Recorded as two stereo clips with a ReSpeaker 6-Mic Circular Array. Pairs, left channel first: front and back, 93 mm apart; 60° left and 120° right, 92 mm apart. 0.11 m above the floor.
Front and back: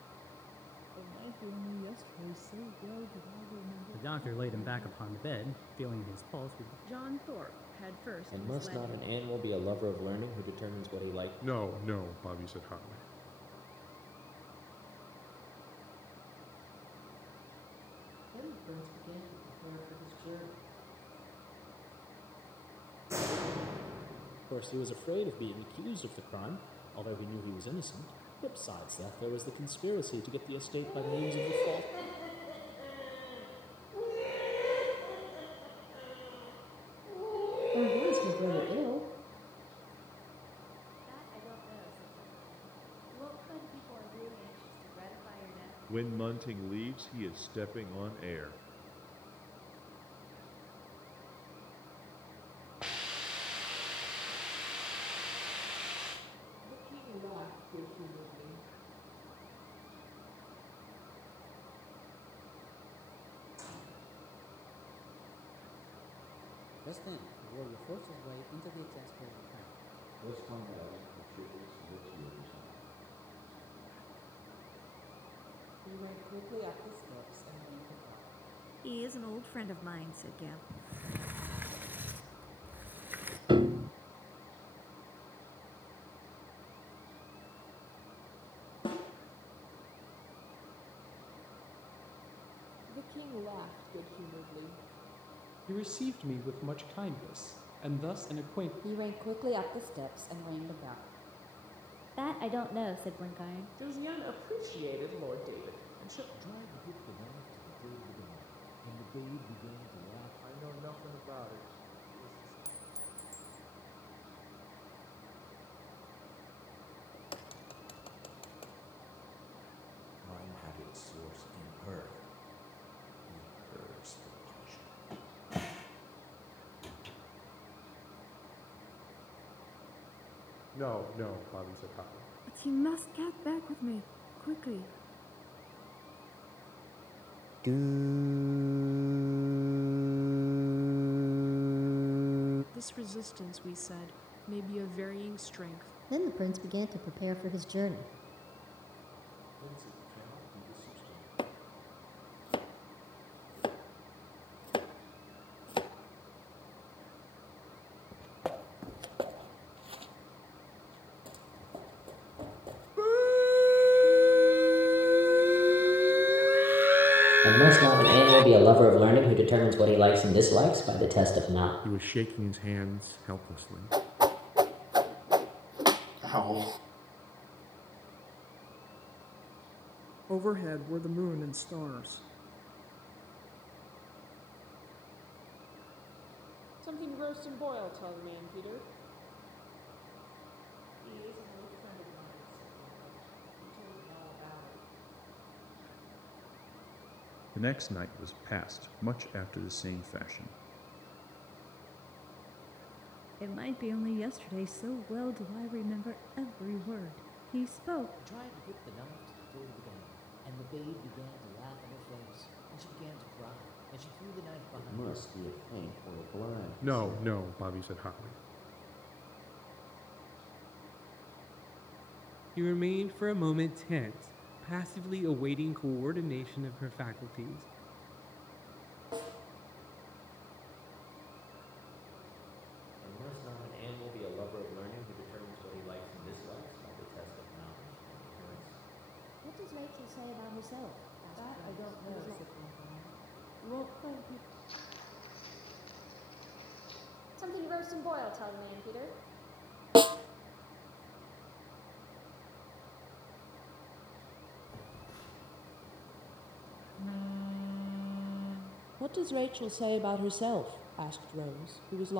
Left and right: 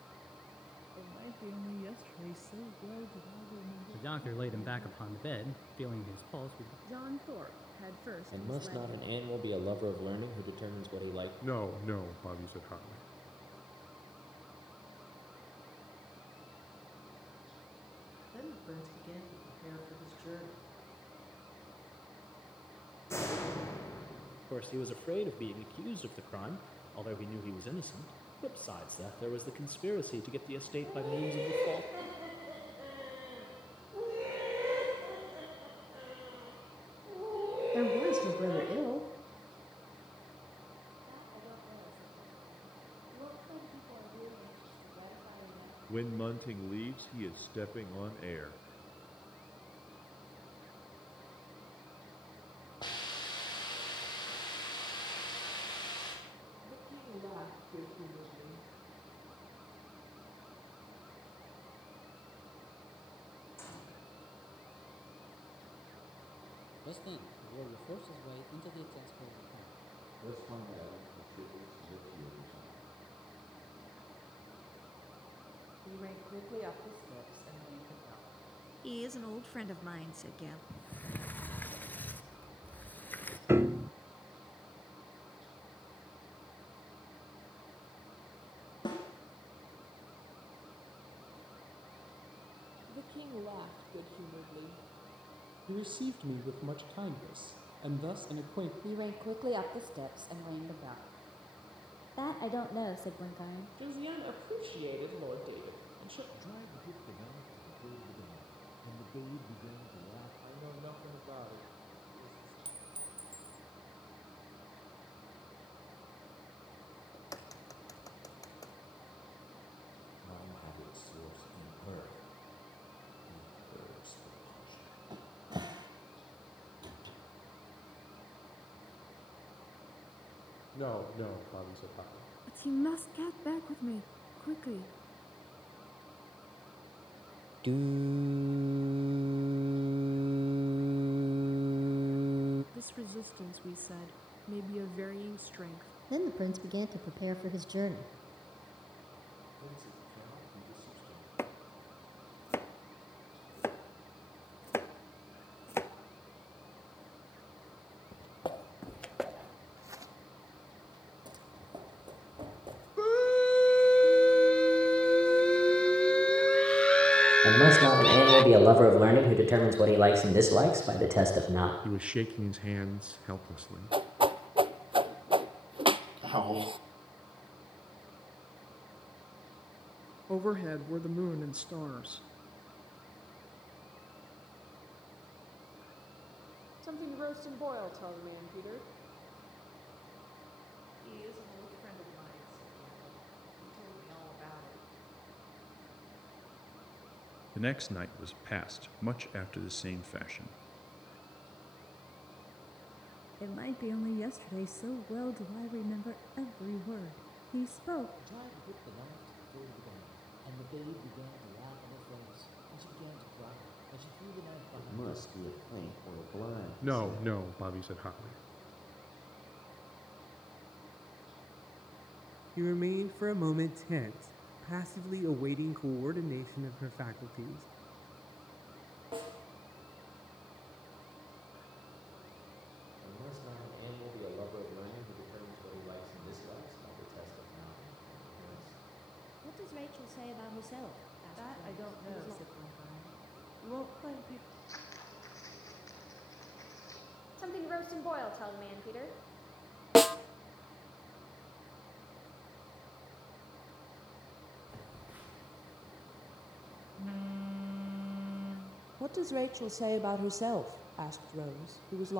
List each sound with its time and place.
1.0 s a woman speaking: 160° right, 2.5 m; by 4.9 s 75° left, 3.5 m
3.9 s a man speaking: 15° left, 1.2 m
6.8 s a woman speaking: 105° right, 1.4 m
8.3 s a man speaking: 145° right, 3.5 m
11.4 s a man speaking: 75° left, 1.6 m
18.3 s a woman speaking: 150° left, 9.5 m
23.1 s a door slam: 120° left, 5 m
24.5 s a man speaking: 10° right, 3 m
30.8 s laughter: 55° right, 6.5 m
37.7 s a woman speaking: 160° left, 8 m
41.1 s a woman speaking: 95° right, 9 m
45.9 s a man speaking: 115° left, 1.7 m
52.8 s a hiss: 100° left, 9.5 m
56.6 s a woman speaking: 175° right, 9.5 m
63.6 s a gunshot: 125° left, 7.5 m
66.8 s a man speaking: 55° left, 3 m
70.2 s a man speaking: 165° right, 8.5 m
75.8 s a woman speaking: 165° left, 6.5 m
78.8 s a woman speaking: 15° right, 1.1 m
80.7 s a sliding door: 120° left, 1.7 m
83.5 s a piano: 175° right, 0.6 m
88.8 s a snare drum: 25° left, 7.5 m
92.9 s a woman speaking: 145° right, 3 m
95.7 s a man speaking: 100° right, 4 m
98.8 s a woman speaking: 150° right, 4.5 m
102.2 s a woman speaking: 105° left, 3.5 m
103.8 s a woman speaking: 135° right, 6 m
106.3 s a man speaking: 20° left, 3 m
110.4 s a woman speaking: 130° right, 5 m
112.7 s a clink: 135° right, 1.7 m
117.1 s a crack: 10° left, 2 m
120.2 s a man speaking: 85° left, 6.5 m
125.1 s a cupboard door: 90° right, 3 m
130.7 s a man speaking: 65° left, 5 m
132.5 s a woman speaking: 40° left, 1.4 m
137.6 s singing: 130° right, 0.7 m
142.7 s a woman speaking: 85° right, 1.2 m
146.1 s a woman speaking: 150° right, 2.5 m
149.6 s a man speaking: 155° right, 7 m
151.4 s chopping: straight ahead, 1.0 m
158.1 s footsteps: 75° left, 1.1 m; by 162.9 s 150° right, 4 m
163.0 s a scream: 130° left, 1.4 m
167.4 s a man speaking: straight behind, 8.5 m
171.8 s a man speaking: 175° right, 1.7 m
173.9 s a whoosh: 140° right, 0.9 m
180.3 s a woman speaking: 175° left, 1.4 m
186.8 s a woman speaking: 170° right, 3.5 m
191.0 s a woman speaking: 155° left, 9.5 m
197.6 s a man speaking: 25° right, 1.5 m
203.4 s a woman speaking: 100° left, 1.6 m
208.2 s a man speaking: 95° right, 5.5 m
214.8 s a man speaking: 20° left, 7 m
216.8 s a man speaking: 170° right, 1.3 m
222.6 s a man speaking: 110° right, 1.2 m
229.1 s a snare drum: 145° right, 6.5 m
233.0 s a man speaking: 75° right, 8.5 m
239.4 s a woman speaking: 145° left, 3 m
241.4 s a woman speaking: 30° right, 6.5 m
244.5 s scissors: 5° left, 4 m
247.4 s a woman speaking: 135° left, 5.5 m
249.9 s a snare drum: 150° left, 0.7 m
254.7 s a phone buzzing: 50° right, 6.5 m
259.0 s a woman speaking: 165° right, 2.5 m